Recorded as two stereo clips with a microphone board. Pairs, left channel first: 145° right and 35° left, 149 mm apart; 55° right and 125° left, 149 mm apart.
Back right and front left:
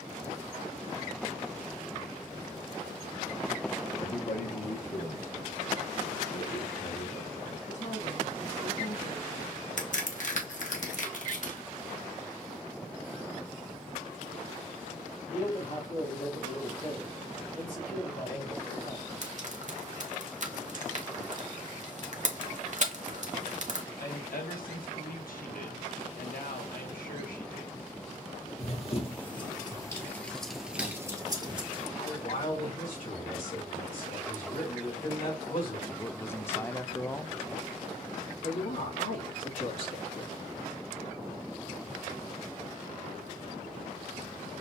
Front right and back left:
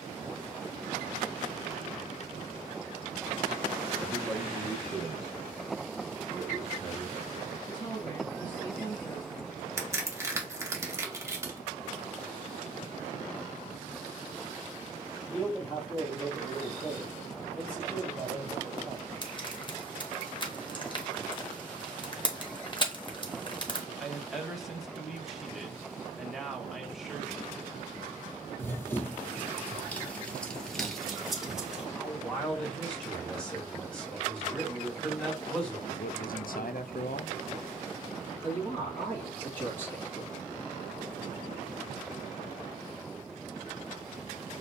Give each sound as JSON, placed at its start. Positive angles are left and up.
{"t": 4.0, "sound": "a man speaking", "azimuth_deg": -145, "distance_m": 0.6}
{"t": 7.7, "sound": "a woman speaking", "azimuth_deg": -115, "distance_m": 1.6}
{"t": 9.8, "sound": "a crack", "azimuth_deg": -165, "distance_m": 1.0}
{"t": 15.3, "sound": "a man speaking", "azimuth_deg": -135, "distance_m": 3.0}
{"t": 19.2, "sound": "frying", "azimuth_deg": 0, "distance_m": 0.9}
{"t": 24.0, "sound": "a woman speaking", "azimuth_deg": -145, "distance_m": 1.1}
{"t": 28.6, "sound": "running footsteps", "azimuth_deg": -125, "distance_m": 1.5}
{"t": 32.0, "sound": "a man speaking", "azimuth_deg": -140, "distance_m": 2.0}
{"t": 35.9, "sound": "a man speaking", "azimuth_deg": -70, "distance_m": 0.5}
{"t": 38.4, "sound": "a woman speaking", "azimuth_deg": -130, "distance_m": 2.5}